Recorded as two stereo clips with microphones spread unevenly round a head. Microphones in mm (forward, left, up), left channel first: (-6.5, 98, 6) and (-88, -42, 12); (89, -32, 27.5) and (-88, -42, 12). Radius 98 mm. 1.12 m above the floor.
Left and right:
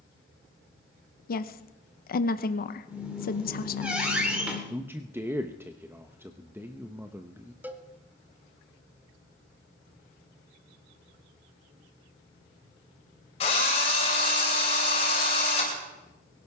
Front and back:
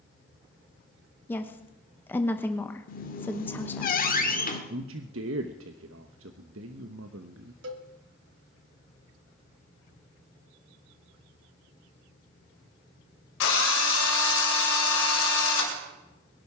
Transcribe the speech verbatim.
Yes, and nothing more, said Natasha. Don't you dare to take it off till the day your mother leaves.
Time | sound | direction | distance
1.3 | a woman speaking | 85° left | 1.0 m
2.9 | a squeak | 35° right | 2 m
4.7 | a man speaking | 165° left | 0.9 m
7.6 | a cowbell | 165° left | 1.5 m
13.4 | a drill | 5° right | 3.5 m